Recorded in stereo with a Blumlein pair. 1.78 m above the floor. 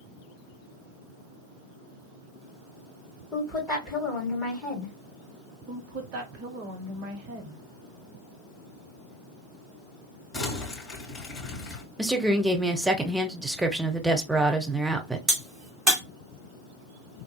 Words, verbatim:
Who put that pillow under my head? Who put that pillow under my head? Mister Green gave me a second-hand description of the desperados and their outfit.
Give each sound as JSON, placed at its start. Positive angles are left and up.
{"t": 3.3, "sound": "a woman speaking", "azimuth_deg": 0, "distance_m": 2.5}
{"t": 5.7, "sound": "a woman speaking", "azimuth_deg": -40, "distance_m": 1.1}
{"t": 10.3, "sound": "crumpling", "azimuth_deg": 15, "distance_m": 2.5}
{"t": 12.0, "sound": "a woman speaking", "azimuth_deg": -5, "distance_m": 0.9}
{"t": 15.3, "sound": "a crack", "azimuth_deg": -10, "distance_m": 1.8}